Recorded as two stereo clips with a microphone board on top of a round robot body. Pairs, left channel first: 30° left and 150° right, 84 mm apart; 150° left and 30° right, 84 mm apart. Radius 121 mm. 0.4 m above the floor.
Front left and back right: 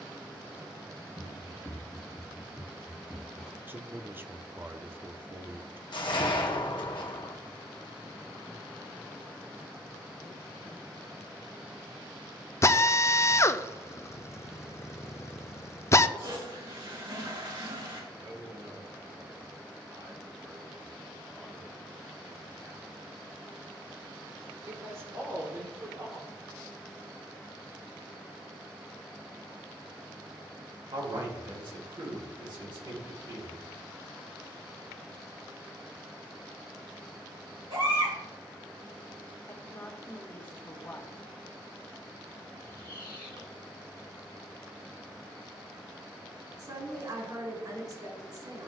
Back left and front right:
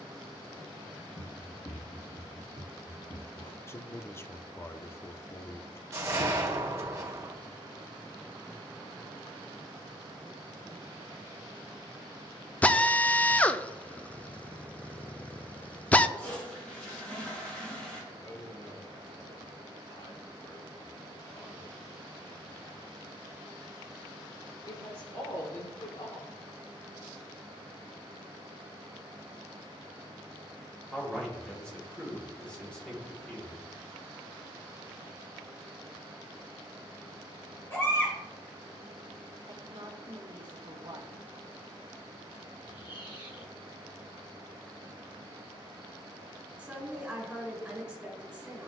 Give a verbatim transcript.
Two minutes required before folding. It has all been put on. I'll write that it's approved as it's indicated. That's not used for what? Suddenly I heard an unexpected sound.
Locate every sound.
1.2 s running footsteps: 110° left, 1.8 m; by 3.6 s 125° left, 3 m
3.7 s a man speaking: 175° left, 0.8 m
5.9 s a whoosh: 20° left, 1.7 m
12.6 s a drill: 80° left, 0.5 m
16.2 s a toilet flushing: 135° right, 4.5 m
18.1 s a man speaking: 165° left, 3.5 m
24.7 s a woman speaking: 165° left, 2.5 m
30.9 s a man speaking: 130° right, 3.5 m
37.7 s a baby crying: 150° right, 4 m
39.5 s a woman speaking: 30° right, 1.9 m
42.6 s a squeak: 10° left, 1.9 m
46.6 s a woman speaking: 110° right, 4.5 m